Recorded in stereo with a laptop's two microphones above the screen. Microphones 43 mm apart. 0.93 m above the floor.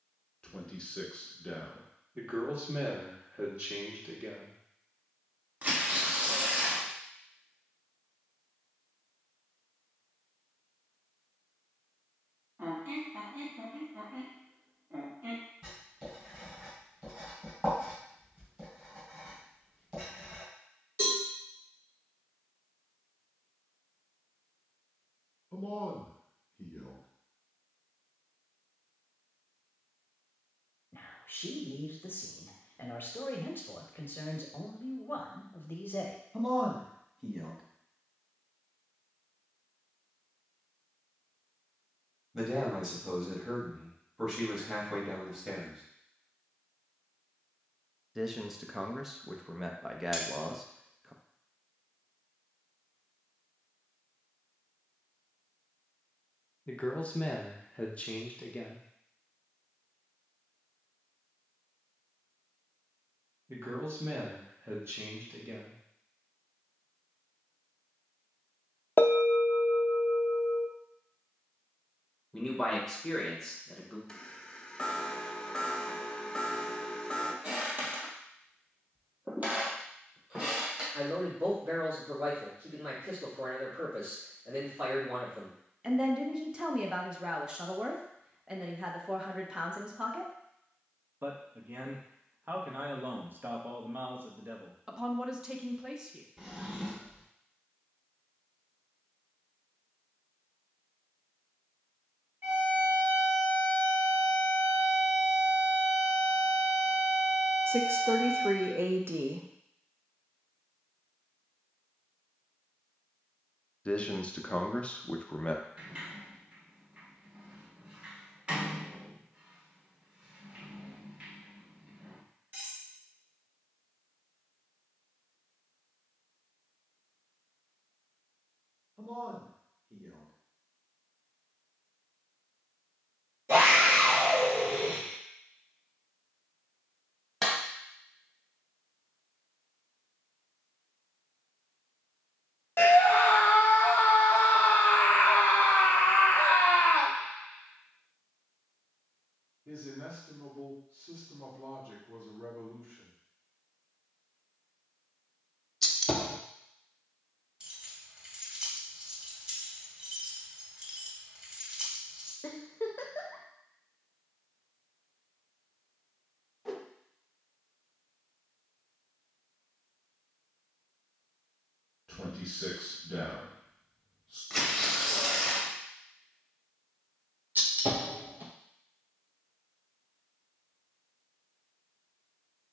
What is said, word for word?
twenty-six down. The girl's manner had changed again. Come on, he yelled. Now she leaves the scene, and our story henceforth concerns only one of these eggs. Come on, he yelled. Madame, I suppose, had heard me, for she was halfway down the stairs. Additions to Congress, which were met by gag laws. The girl's manner had changed again. The girl's manner had changed again. We knew by experience that a good... I loaded both barrels of the rifle, keeping my pistol for another purpose, and then fired one of them. And then didn't he tell me about his row with Shuttleworth? And that he had the four hundred pounds in his pocket? But, again, how can I alone stop all the mouths of the devil? Upon what is taking place here? six thirty-three A D. Additions to Congress, which were met. Come on, he yelled. His inestimable system of logic was a revolution. twenty-six down.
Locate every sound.
0.4 s a man speaking: 25° left (ahead or behind), 0.8 m
2.1 s a man speaking: 45° right (ahead or behind), 1.5 m
5.6 s tearing paper: 40° right (ahead or behind), 1.0 m
12.6 s a squeak: 55° right (ahead or behind), 1.0 m
15.6 s writing: 25° right (ahead or behind), 2.5 m
21.0 s a cowbell: 75° right (ahead or behind), 2 m
25.5 s a man speaking: 35° left (ahead or behind), 0.9 m
30.9 s a man speaking: 55° left (ahead or behind), 0.9 m
36.3 s a man speaking: 15° right (ahead or behind), 1.4 m
42.3 s a man speaking: 10° right (ahead or behind), 1.2 m
48.1 s a man speaking: 5° right (ahead or behind), 0.5 m
50.1 s cutlery clinking: 10° right (ahead or behind), 0.6 m
56.7 s a man speaking: 30° left (ahead or behind), 0.5 m
63.5 s a man speaking: 75° right (ahead or behind), 1.3 m
69.0 s a bell: 50° left (ahead or behind), 0.6 m
72.3 s a man speaking: 10° left (ahead or behind), 0.9 m
74.1 s a chime: 20° left (ahead or behind), 0.6 m
77.4 s footsteps: 40° right (ahead or behind), 1.6 m; by 80.8 s 25° right (ahead or behind), 2 m
80.9 s a man speaking: 65° right (ahead or behind), 2.5 m
85.8 s a woman speaking: 20° right (ahead or behind), 0.7 m
91.2 s a man speaking: 50° right (ahead or behind), 0.9 m
94.9 s a woman speaking: 15° right (ahead or behind), 0.5 m
96.4 s a drawer: 25° right (ahead or behind), 1.2 m
102.4 s a violin: 50° right (ahead or behind), 2.0 m
107.7 s a woman speaking: 65° right (ahead or behind), 0.5 m
113.8 s a man speaking: 25° left (ahead or behind), 0.6 m
115.8 s a sliding door: 35° right (ahead or behind), 1.3 m
122.5 s cutlery clinking: 45° right (ahead or behind), 2.5 m
129.0 s a man speaking: 40° right (ahead or behind), 1.7 m
133.5 s a scream: 65° right (ahead or behind), 2.5 m
137.4 s a clap: 5° left (ahead or behind), 1.0 m
142.8 s a scream: 65° left (ahead or behind), 1.0 m
149.7 s a man speaking: 55° right (ahead or behind), 2 m
155.8 s a gunshot: 10° left (ahead or behind), 0.5 m
157.6 s keys jangling: 25° right (ahead or behind), 1.4 m
162.4 s a giggle: 65° left (ahead or behind), 0.6 m
166.7 s a whoosh: centre (ahead or behind), 0.5 m
172.1 s a man speaking: 5° right (ahead or behind), 1.2 m
174.5 s tearing paper: centre (ahead or behind), 1.1 m
177.6 s a gunshot: 45° right (ahead or behind), 0.8 m